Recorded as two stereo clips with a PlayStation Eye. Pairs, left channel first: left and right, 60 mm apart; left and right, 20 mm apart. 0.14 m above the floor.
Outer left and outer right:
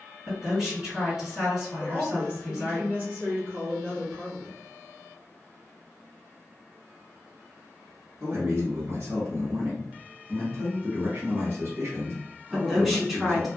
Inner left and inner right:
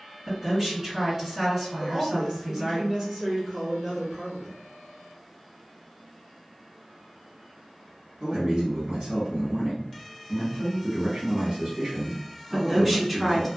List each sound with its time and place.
0.3 s a woman speaking: 10° right (ahead or behind), 2.0 m
1.8 s a woman speaking: 30° right (ahead or behind), 1.3 m
8.2 s a man speaking: 30° right (ahead or behind), 1.4 m
12.5 s a woman speaking: centre (ahead or behind), 1.1 m